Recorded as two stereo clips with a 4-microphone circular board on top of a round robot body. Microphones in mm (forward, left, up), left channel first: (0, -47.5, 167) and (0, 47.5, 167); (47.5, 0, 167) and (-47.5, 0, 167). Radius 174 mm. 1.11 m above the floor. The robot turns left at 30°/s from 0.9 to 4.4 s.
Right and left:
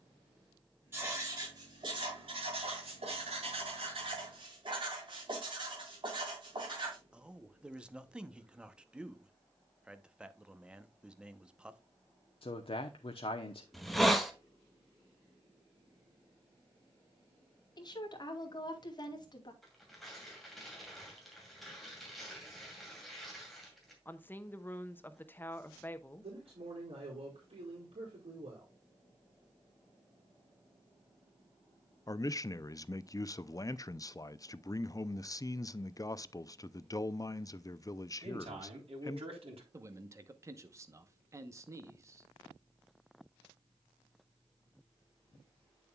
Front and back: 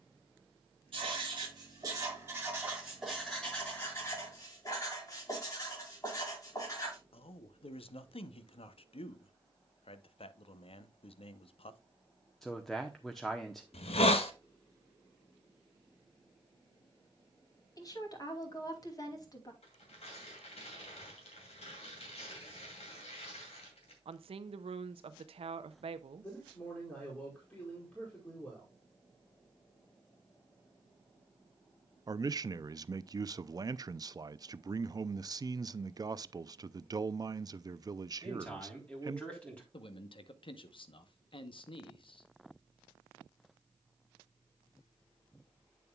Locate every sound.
0.9 s writing: 155° left, 5.5 m; by 7.0 s 50° left, 5.5 m
7.1 s a man speaking: 10° left, 0.8 m
12.4 s a man speaking: 85° right, 0.9 m
13.7 s a hiss: straight ahead, 0.9 m
17.8 s a woman speaking: 45° right, 2.5 m
19.6 s tearing paper: straight ahead, 2.5 m
24.1 s a woman speaking: 160° right, 0.5 m
26.2 s a man speaking: 70° left, 4 m
32.1 s a man speaking: 140° right, 0.6 m
38.2 s a man speaking: 75° left, 3.5 m
39.7 s a man speaking: 30° left, 1.0 m